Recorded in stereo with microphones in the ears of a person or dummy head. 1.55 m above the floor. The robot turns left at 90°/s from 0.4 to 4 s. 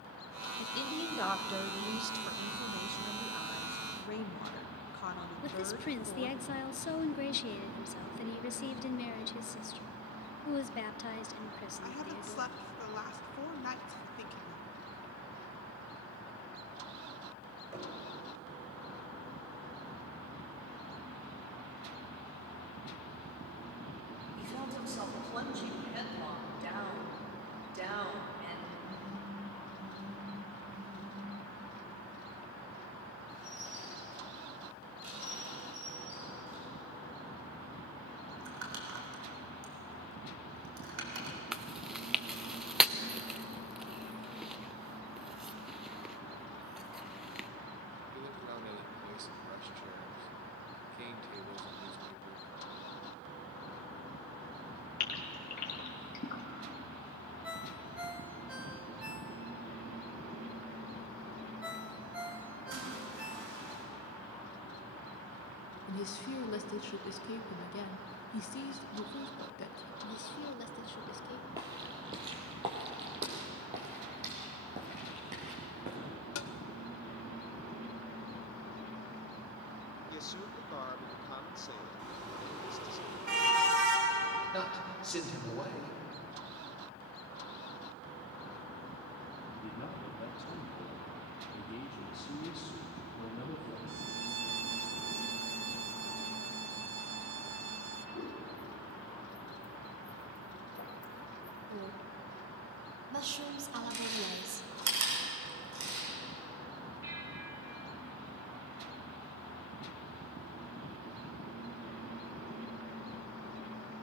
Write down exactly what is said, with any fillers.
An Indian doctor used for inflammation of the eyes rainwater caught on the With his prince, the exile so ingratiated himself that he received in marriage his sister, who was baptized and christened I haven't Theodora. slept for the last four nights thinking. He felt himself plunging headlong down, down, and his fear lest it should escape him again, he seized the first book that his fear lest it should escape him. He assumed the garb of a common sailor. Not send him away. He did not at that time engage in a serious suit for another friend. Mushrooms à la bolognese.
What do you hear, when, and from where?
0.6 s a woman speaking: 70° left, 1.0 m; by 6.4 s 125° left, 1.0 m
5.4 s a woman speaking: 50° left (ahead or behind), 0.5 m
11.8 s a woman speaking: 90° left, 0.8 m
17.7 s knocking: 30° right (ahead or behind), 5 m
24.4 s a woman speaking: 45° right (ahead or behind), 4 m
28.8 s a phone buzzing: 75° right (ahead or behind), 8 m
33.3 s dishes clattering: 40° right (ahead or behind), 6 m
38.3 s crumpling: 65° right (ahead or behind), 3.5 m
41.5 s chewing: centre (ahead or behind), 0.6 m
48.1 s a man speaking: 50° right (ahead or behind), 1.0 m
55.0 s a gasp: 50° left (ahead or behind), 2.5 m
57.4 s a ringtone: 5° right (ahead or behind), 2.5 m
62.7 s a splash: 65° right (ahead or behind), 5 m
65.9 s a woman speaking: 50° left (ahead or behind), 1.1 m
70.0 s a woman speaking: 60° left (ahead or behind), 0.8 m
71.6 s footsteps: 15° right (ahead or behind), 2 m; by 76.0 s 45° right (ahead or behind), 6.5 m
76.3 s tapping: 85° left, 0.8 m
80.1 s a man speaking: 20° left (ahead or behind), 0.8 m
82.0 s a car horn: 50° right (ahead or behind), 6 m
84.5 s a man speaking: 5° left (ahead or behind), 3 m
89.5 s a man speaking: 30° left (ahead or behind), 2 m
93.9 s a violin: 65° right (ahead or behind), 1.0 m
98.2 s scissors: 55° left (ahead or behind), 2.5 m
101.7 s a woman speaking: 80° right, 1.4 m
103.9 s chewing: 70° right (ahead or behind), 6 m
107.0 s a bell: 15° right (ahead or behind), 2.5 m